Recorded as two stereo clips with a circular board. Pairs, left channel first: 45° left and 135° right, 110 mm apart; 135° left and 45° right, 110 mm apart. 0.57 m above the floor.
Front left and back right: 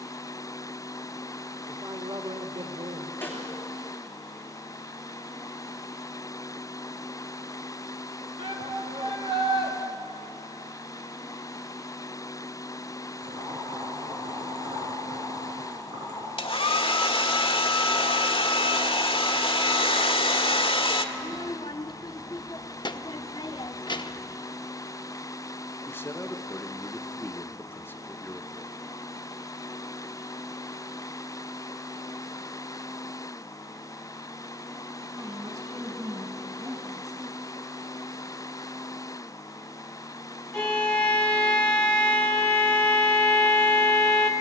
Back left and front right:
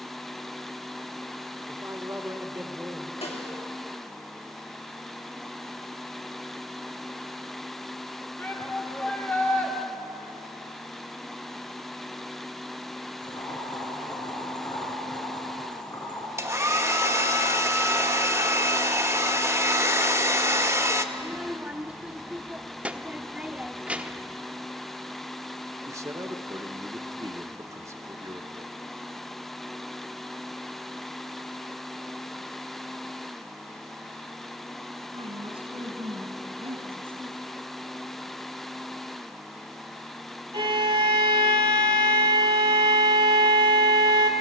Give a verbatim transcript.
sound rather a bit weird. Set out accordingly with three of the principal Iroquois.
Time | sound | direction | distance
1.7 | a man speaking | 90° right | 0.9 m
3.2 | a snare drum | 120° left | 2.5 m
8.4 | a shout | 155° right | 2 m
13.2 | boiling | 175° right | 5 m
16.4 | a hair dryer | 15° left | 1.0 m
21.1 | a child speaking | 30° left | 0.8 m
25.9 | a man speaking | 10° right | 0.9 m
35.1 | a woman speaking | 75° right | 5 m
40.5 | a violin | 30° right | 1.4 m